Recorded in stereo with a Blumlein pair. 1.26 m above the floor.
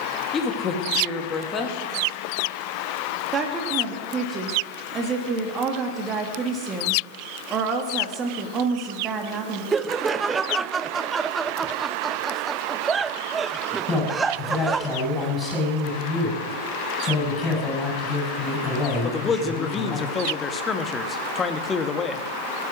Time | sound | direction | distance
0.3 | a woman speaking | 20° left | 2.5 m
3.3 | a woman speaking | 25° right | 3 m
9.7 | laughter | 15° right | 0.6 m
13.9 | a man speaking | 20° left | 7.5 m
19.0 | a man speaking | 20° left | 1.5 m